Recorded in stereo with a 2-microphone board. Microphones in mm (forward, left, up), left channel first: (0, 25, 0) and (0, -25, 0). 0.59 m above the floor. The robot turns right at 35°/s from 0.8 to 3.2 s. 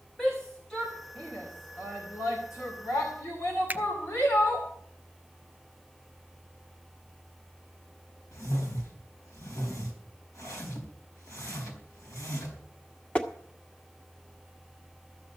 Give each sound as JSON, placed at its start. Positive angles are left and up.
{"t": 0.2, "sound": "a shout", "side_deg": 10, "distance_m": 2.5}
{"t": 3.7, "sound": "a finger snap", "side_deg": -30, "distance_m": 0.9}
{"t": 8.3, "sound": "a whoosh", "side_deg": 75, "distance_m": 4.5}
{"t": 13.2, "sound": "tapping", "side_deg": 25, "distance_m": 1.5}